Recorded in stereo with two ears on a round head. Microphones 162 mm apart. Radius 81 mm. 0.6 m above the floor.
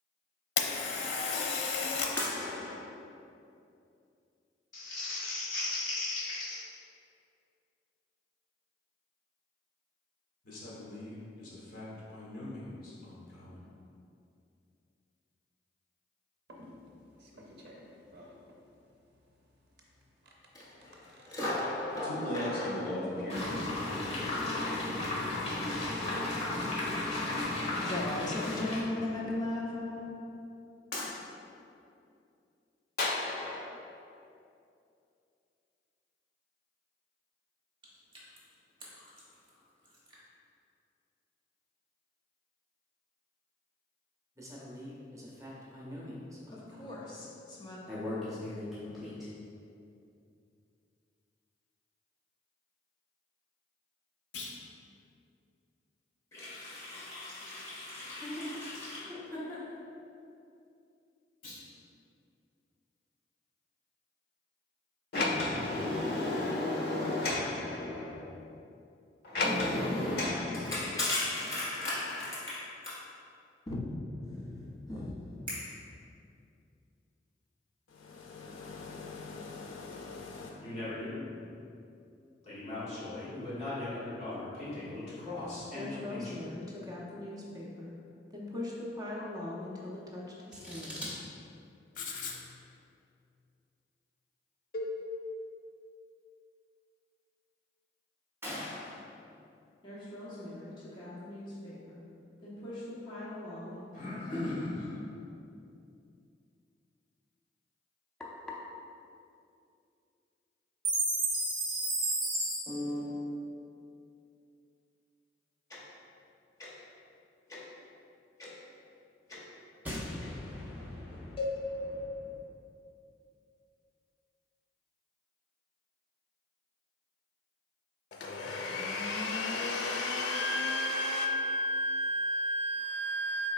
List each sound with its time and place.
0.6 s a camera shutter: 70° left (ahead or behind), 0.8 m
2.2 s breaking glass: 15° left (ahead or behind), 1.4 m
4.7 s crumpling: 50° left (ahead or behind), 1.7 m
10.4 s a man speaking: 55° left (ahead or behind), 1.7 m
16.5 s a squeak: 65° right (ahead or behind), 0.6 m
20.6 s a dropped coin: 20° left (ahead or behind), 1.1 m
21.9 s a man speaking: 60° left (ahead or behind), 1.8 m
23.3 s boiling: 35° left (ahead or behind), 1.2 m
27.8 s a woman speaking: 25° left (ahead or behind), 0.6 m
30.9 s breaking glass: 60° left (ahead or behind), 1.6 m
33.0 s a clap: 60° left (ahead or behind), 1.5 m
37.8 s chewing: 30° right (ahead or behind), 1.0 m
44.4 s a man speaking: 20° right (ahead or behind), 0.7 m
46.5 s a woman speaking: 25° left (ahead or behind), 0.8 m
47.9 s a man speaking: centre (ahead or behind), 0.8 m
54.3 s a clunk: 75° left (ahead or behind), 0.8 m
56.3 s a running tap: 15° left (ahead or behind), 1.6 m
58.0 s laughter: 10° left (ahead or behind), 1.5 m
61.4 s a clunk: 55° left (ahead or behind), 1.9 m
65.1 s a sliding door: 65° left (ahead or behind), 1.3 m
70.5 s crushing: 20° left (ahead or behind), 1.7 m
73.7 s breathing: 25° left (ahead or behind), 1.1 m
75.5 s a finger snap: 30° right (ahead or behind), 1.7 m
77.9 s a rattle: 85° left, 0.6 m
80.6 s a man speaking: 40° left (ahead or behind), 1.7 m
85.7 s a woman speaking: 20° right (ahead or behind), 0.7 m
90.5 s scissors: 5° right (ahead or behind), 0.9 m
92.0 s writing: 50° left (ahead or behind), 0.6 m
94.7 s a cowbell: 55° left (ahead or behind), 0.6 m
98.4 s a gunshot: 15° right (ahead or behind), 1.0 m
99.8 s a woman speaking: 25° left (ahead or behind), 1.0 m
103.9 s throat clearing: 50° left (ahead or behind), 1.7 m
108.2 s frying: 5° left (ahead or behind), 0.6 m
110.8 s a chime: 30° right (ahead or behind), 1.1 m
112.7 s a piano: 35° right (ahead or behind), 0.7 m
115.7 s ticking: 20° left (ahead or behind), 0.9 m
119.8 s an explosion: 10° right (ahead or behind), 1.5 m
121.4 s a cowbell: 35° left (ahead or behind), 1.4 m
128.1 s a blender: 70° left (ahead or behind), 0.6 m
130.3 s a flute: 10° right (ahead or behind), 0.6 m